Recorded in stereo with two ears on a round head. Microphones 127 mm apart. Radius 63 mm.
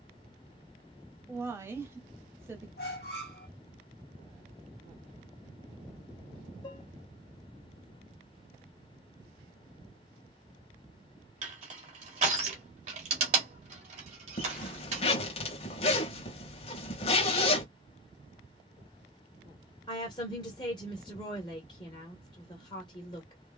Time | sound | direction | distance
1.3 | a woman speaking | 15° right (ahead or behind) | 1.1 m
2.8 | a squeak | 75° left (ahead or behind) | 1.9 m
6.6 | dishes clattering | 30° left (ahead or behind) | 1.4 m
11.4 | crushing | 45° right (ahead or behind) | 1.9 m
14.4 | a zipper | 40° left (ahead or behind) | 0.7 m
19.9 | a woman speaking | 30° left (ahead or behind) | 1.5 m